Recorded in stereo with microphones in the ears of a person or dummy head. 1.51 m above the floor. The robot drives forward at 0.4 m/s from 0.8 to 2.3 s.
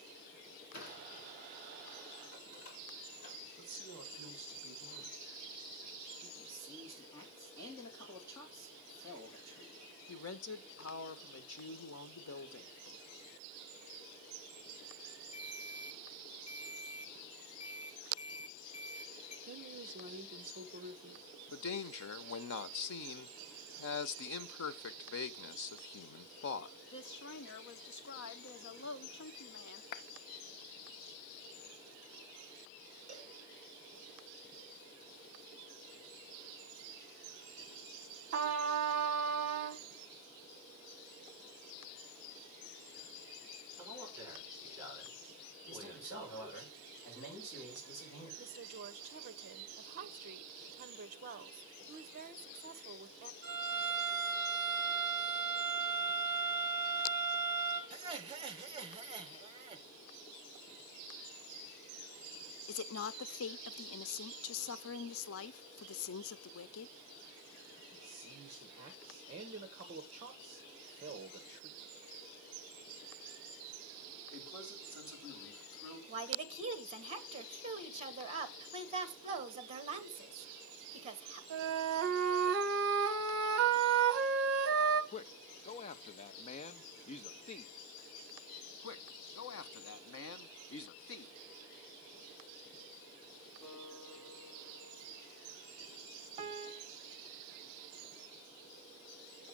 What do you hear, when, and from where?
0.7 s a sliding door: 60° left (ahead or behind), 2.5 m; by 3.4 s 50° left (ahead or behind), 3 m
3.6 s a man speaking: 30° right (ahead or behind), 3 m
6.4 s a man speaking: 20° left (ahead or behind), 2.5 m
10.1 s a woman speaking: 70° left (ahead or behind), 1.2 m
15.3 s a ringtone: 30° left (ahead or behind), 1.2 m
19.5 s a woman speaking: 40° right (ahead or behind), 0.9 m
21.5 s a man speaking: 70° left (ahead or behind), 0.9 m
26.9 s a woman speaking: 60° left (ahead or behind), 1.0 m
29.9 s a clap: 50° left (ahead or behind), 0.6 m
33.1 s a cowbell: 35° right (ahead or behind), 4.5 m
38.3 s a trumpet: 50° right (ahead or behind), 1.4 m
43.8 s a man speaking: 10° right (ahead or behind), 4 m
45.6 s a man speaking: 50° left (ahead or behind), 6 m
48.4 s a woman speaking: 45° right (ahead or behind), 1.0 m
53.4 s a violin: 45° right (ahead or behind), 3 m
57.9 s laughter: 25° right (ahead or behind), 1.3 m
62.7 s a woman speaking: 80° left, 0.7 m
67.9 s a man speaking: 30° right (ahead or behind), 1.5 m
74.3 s a man speaking: 15° left (ahead or behind), 7 m
76.1 s a woman speaking: 30° right (ahead or behind), 1.7 m
81.5 s a flute: 60° right (ahead or behind), 0.9 m
85.1 s a man speaking: 35° left (ahead or behind), 0.5 m
88.8 s a man speaking: 75° left (ahead or behind), 1.1 m
93.6 s a guitar: 5° left (ahead or behind), 4.5 m
96.4 s a piano: 25° right (ahead or behind), 0.7 m